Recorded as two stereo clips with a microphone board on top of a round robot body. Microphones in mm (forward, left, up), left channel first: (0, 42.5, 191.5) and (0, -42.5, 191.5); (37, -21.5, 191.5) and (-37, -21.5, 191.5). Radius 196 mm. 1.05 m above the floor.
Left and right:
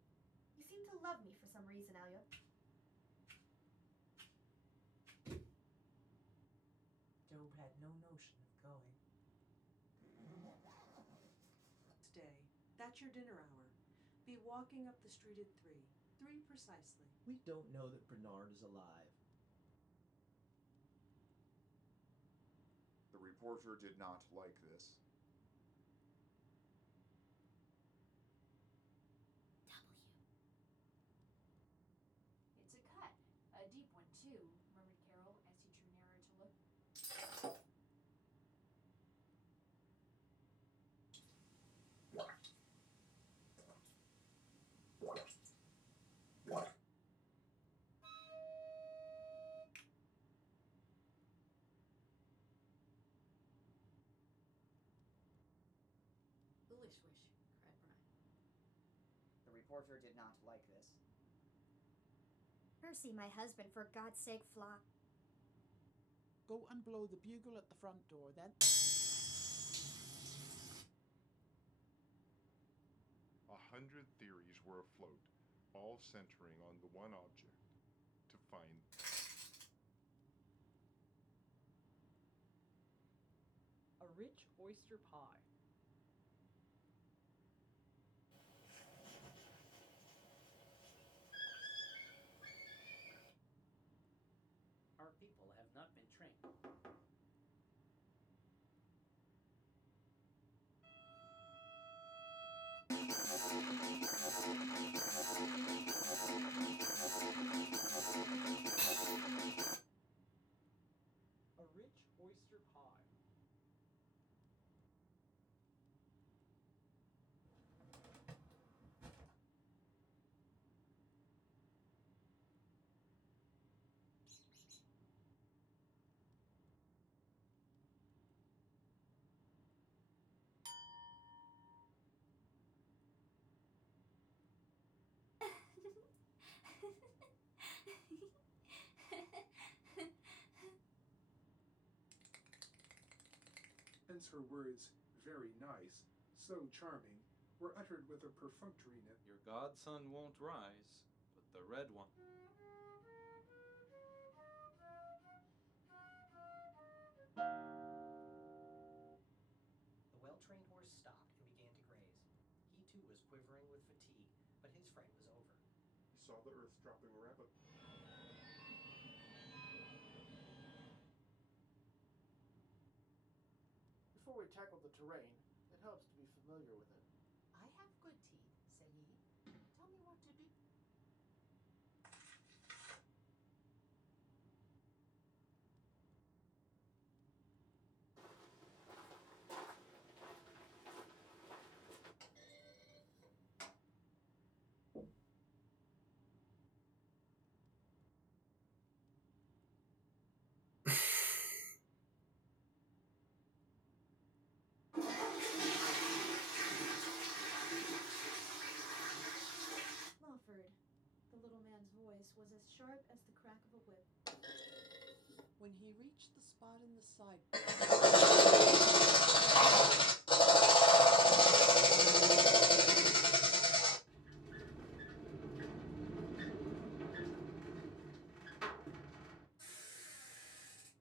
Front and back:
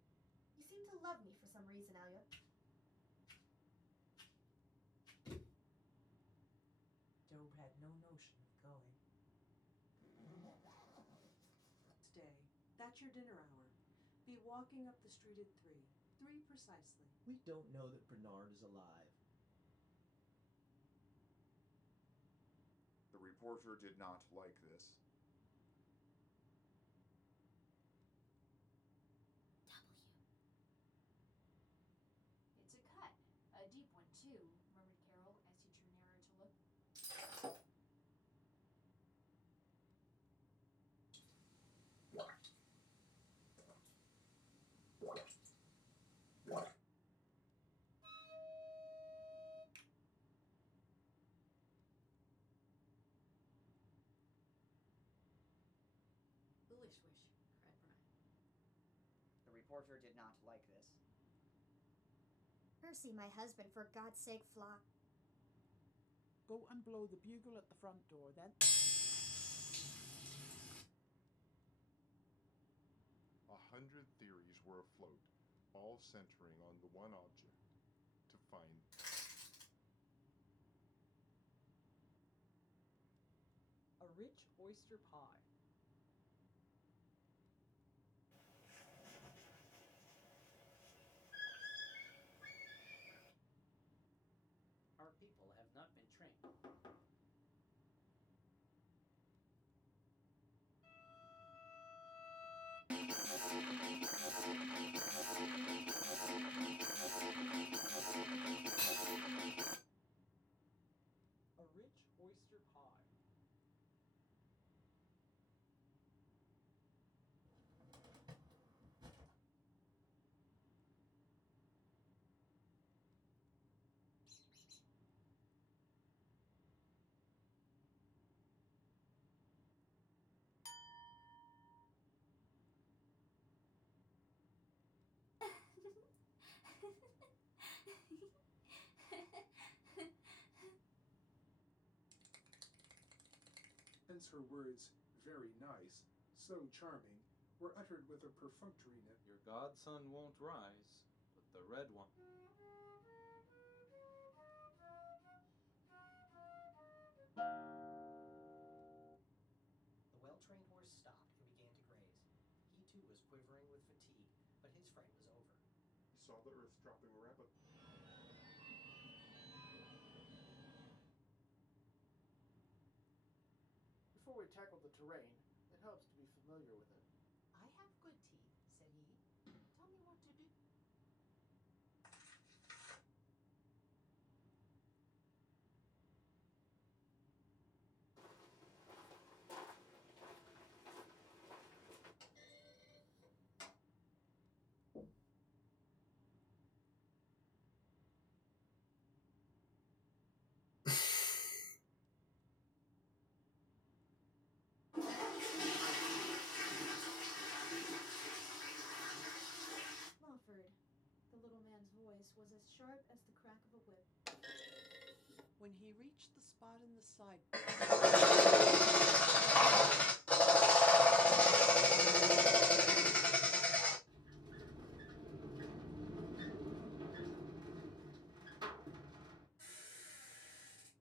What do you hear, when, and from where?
0.6 s a woman speaking: 160° right, 1.3 m
2.3 s a whoosh: 30° right, 0.5 m
5.2 s a thud: 30° right, 1.4 m
7.3 s a woman speaking: 30° right, 2.5 m
10.0 s a zipper: 35° right, 0.7 m
12.0 s a woman speaking: straight ahead, 1.5 m
17.3 s a man speaking: 155° right, 0.5 m
23.1 s a man speaking: 45° right, 0.9 m
29.7 s whispering: 25° right, 1.2 m
32.5 s a woman speaking: 35° right, 2 m
37.0 s breaking glass: 145° right, 0.8 m
41.1 s a pop: 5° right, 1.4 m
48.0 s a flute: 155° right, 0.6 m
49.8 s a finger snap: 170° right, 0.8 m
56.7 s a woman speaking: 40° right, 2.5 m
59.5 s a man speaking: 75° left, 0.9 m
62.8 s a woman speaking: 150° left, 0.8 m
66.5 s a woman speaking: 5° right, 0.7 m
68.6 s a chime: 65° right, 1.1 m
73.5 s a man speaking: 10° left, 0.6 m
78.9 s crushing: 25° left, 1.1 m
84.0 s a woman speaking: 20° right, 0.7 m
88.3 s a bird: 65° left, 0.7 m
95.0 s a man speaking: 30° left, 1.3 m
96.4 s knocking: 10° left, 1.2 m
100.8 s a violin: 5° left, 1.8 m
102.9 s an alarm: 115° left, 0.9 m
108.8 s breaking glass: 15° right, 1.9 m
111.6 s a woman speaking: 15° left, 1.2 m
117.5 s a cupboard door: 160° right, 1.3 m
124.3 s a squeak: 15° left, 1.7 m
130.7 s a clink: 45° right, 0.7 m
135.4 s a giggle: 10° right, 1.6 m
142.1 s a finger snap: 165° right, 0.7 m
144.1 s a man speaking: 15° right, 1.6 m
149.2 s a man speaking: straight ahead, 0.9 m
152.2 s a flute: 10° right, 1.9 m
157.4 s a guitar: 5° right, 0.7 m
160.1 s a man speaking: 10° left, 1.7 m
166.1 s a man speaking: 25° right, 1.0 m
167.5 s a phone ringing: 170° left, 0.6 m
174.2 s a man speaking: 35° right, 2 m
177.5 s a woman speaking: 35° right, 2.5 m
179.5 s an explosion: 5° right, 1.7 m
182.0 s tearing paper: 25° right, 2 m
188.2 s footsteps: 35° right, 2.5 m; by 192.1 s 50° left, 1.3 m
192.2 s a clunk: 15° left, 1.5 m
194.9 s knocking: 5° left, 1.9 m
200.8 s breathing: 20° right, 0.5 m
204.9 s a toilet flushing: straight ahead, 1.8 m
210.2 s a woman speaking: 30° right, 1.7 m
214.3 s a clunk: 95° left, 0.6 m
215.6 s a woman speaking: 100° right, 0.7 m
217.5 s a drill: 75° left, 0.5 m
224.1 s a sliding door: 170° right, 0.9 m
229.6 s a squeak: 55° left, 0.7 m